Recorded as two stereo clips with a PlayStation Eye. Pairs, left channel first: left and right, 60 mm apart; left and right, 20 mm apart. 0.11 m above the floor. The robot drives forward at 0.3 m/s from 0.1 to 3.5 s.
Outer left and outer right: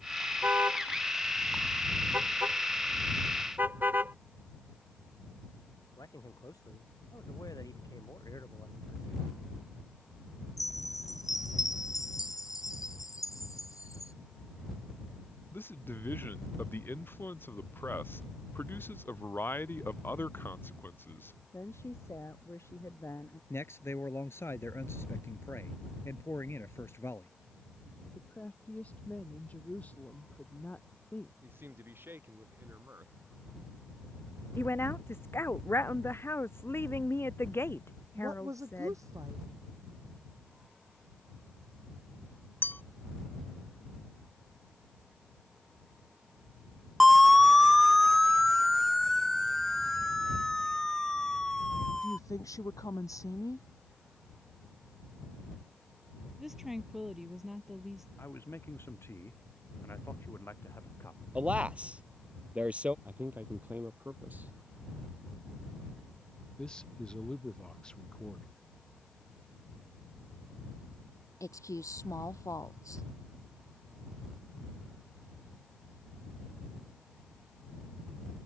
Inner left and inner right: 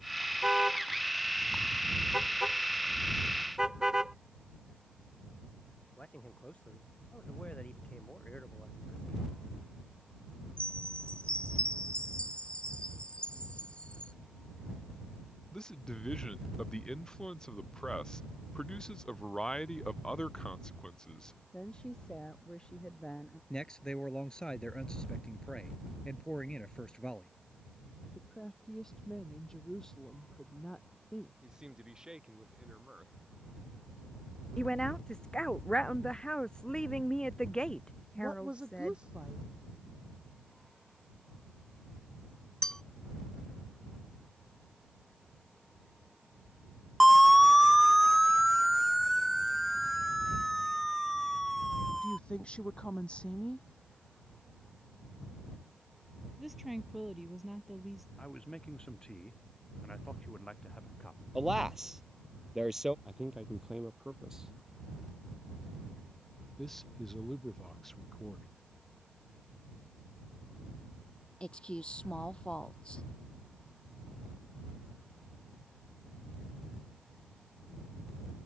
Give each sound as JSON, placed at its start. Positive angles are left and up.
{"t": 0.4, "sound": "a car horn", "side_deg": -30}
{"t": 6.0, "sound": "a man speaking", "side_deg": 75}
{"t": 10.6, "sound": "a chime", "side_deg": 65}
{"t": 15.5, "sound": "a man speaking", "side_deg": 35}
{"t": 21.5, "sound": "a woman speaking", "side_deg": 45}
{"t": 23.5, "sound": "a man speaking", "side_deg": 45}
{"t": 28.1, "sound": "a woman speaking", "side_deg": 20}
{"t": 31.4, "sound": "a man speaking", "side_deg": -40}
{"t": 34.6, "sound": "a woman speaking", "side_deg": 40}
{"t": 38.1, "sound": "a woman speaking", "side_deg": -65}
{"t": 42.6, "sound": "a bell", "side_deg": 35}
{"t": 47.0, "sound": "a siren", "side_deg": 0}
{"t": 52.0, "sound": "a woman speaking", "side_deg": 60}
{"t": 56.4, "sound": "a woman speaking", "side_deg": -5}
{"t": 58.2, "sound": "a man speaking", "side_deg": 45}
{"t": 61.4, "sound": "a man speaking", "side_deg": -20}
{"t": 63.0, "sound": "a man speaking", "side_deg": -30}
{"t": 66.6, "sound": "a man speaking", "side_deg": 10}
{"t": 71.4, "sound": "a woman speaking", "side_deg": 60}